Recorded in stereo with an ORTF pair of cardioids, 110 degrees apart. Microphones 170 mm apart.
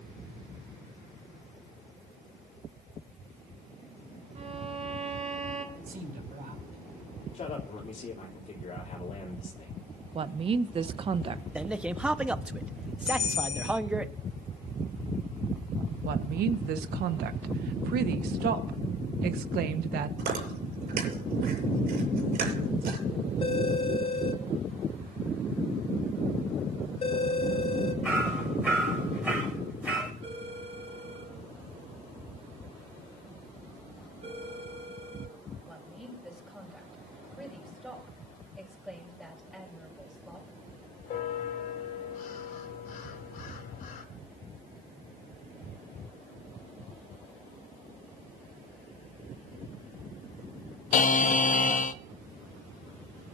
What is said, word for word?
It seemed abrupt. Shut up and let me see if I can figure out how to land this thing. What means this conduct? Then they came hopping up to it, satisfied their hunger. What means this conduct? Prithee, stop! Exclaimed that. What means this conduct? Prithee, stop! Exclaimed that admirable slop.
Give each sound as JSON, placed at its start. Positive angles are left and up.
{"t": 4.3, "sound": "a violin", "azimuth_deg": -40, "distance_m": 4.5}
{"t": 5.8, "sound": "a man speaking", "azimuth_deg": -60, "distance_m": 7.0}
{"t": 7.3, "sound": "a man speaking", "azimuth_deg": 40, "distance_m": 3.0}
{"t": 10.2, "sound": "a woman speaking", "azimuth_deg": -35, "distance_m": 0.9}
{"t": 11.6, "sound": "a man speaking", "azimuth_deg": -5, "distance_m": 1.0}
{"t": 13.1, "sound": "a bell", "azimuth_deg": 40, "distance_m": 4.0}
{"t": 16.1, "sound": "a woman speaking", "azimuth_deg": -70, "distance_m": 1.1}
{"t": 20.2, "sound": "chewing", "azimuth_deg": -65, "distance_m": 8.0}
{"t": 23.4, "sound": "a phone ringing", "azimuth_deg": 35, "distance_m": 3.5}
{"t": 28.1, "sound": "hammering", "azimuth_deg": -5, "distance_m": 5.5}
{"t": 30.2, "sound": "a phone ringing", "azimuth_deg": -35, "distance_m": 6.0}
{"t": 35.7, "sound": "a woman speaking", "azimuth_deg": -5, "distance_m": 7.0}
{"t": 41.0, "sound": "a bell", "azimuth_deg": 55, "distance_m": 3.0}
{"t": 50.9, "sound": "a buzzer", "azimuth_deg": 50, "distance_m": 0.6}